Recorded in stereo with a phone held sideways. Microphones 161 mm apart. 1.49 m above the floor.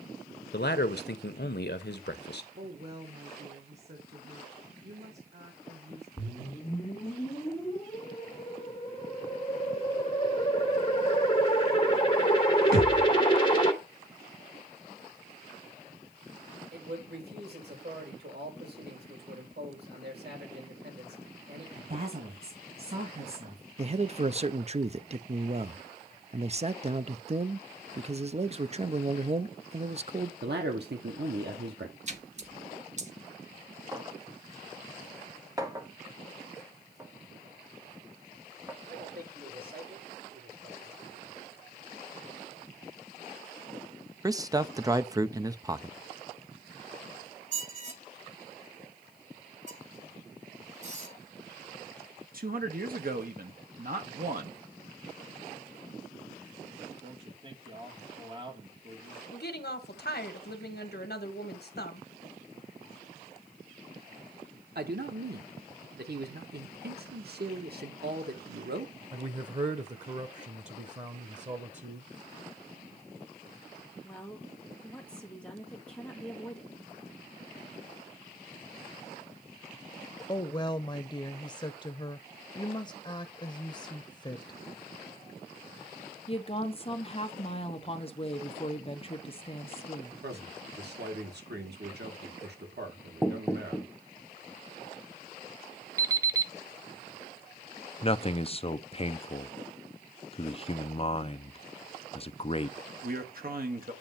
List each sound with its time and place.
0.5 s a man speaking: 85° left, 0.9 m
2.6 s a woman speaking: 80° right, 1.7 m
6.2 s a whoosh: 30° left (ahead or behind), 1.7 m
12.7 s a thud: 75° right (ahead or behind), 4 m
16.7 s a man speaking: 80° right, 3.5 m
21.8 s a woman speaking: 65° right (ahead or behind), 2.5 m
23.8 s a man speaking: 40° right (ahead or behind), 0.5 m
30.4 s a man speaking: 85° right, 1.1 m
32.1 s a splash: 45° right (ahead or behind), 1.0 m
33.9 s a clink: 20° right (ahead or behind), 1.0 m
38.9 s a man speaking: 70° right (ahead or behind), 6.5 m
44.2 s a man speaking: 20° right (ahead or behind), 0.6 m
47.5 s a squeak: 45° right (ahead or behind), 1.6 m
52.3 s a man speaking: 60° right (ahead or behind), 1.3 m
57.0 s a man speaking: 35° right (ahead or behind), 1.7 m
59.3 s a woman speaking: 75° left (ahead or behind), 1.4 m
64.8 s a man speaking: 70° right (ahead or behind), 1.2 m
69.1 s a man speaking: 45° right (ahead or behind), 0.8 m
74.0 s a woman speaking: 5° left (ahead or behind), 1.6 m
80.3 s a woman speaking: 30° left (ahead or behind), 0.5 m
86.3 s a woman speaking: 35° left (ahead or behind), 1.0 m
90.2 s a man speaking: 85° right, 2 m
93.2 s knocking: centre (ahead or behind), 0.9 m
96.0 s an alarm clock: 20° right (ahead or behind), 0.6 m
98.0 s a man speaking: 35° left (ahead or behind), 0.5 m
103.0 s a man speaking: 60° right (ahead or behind), 1.3 m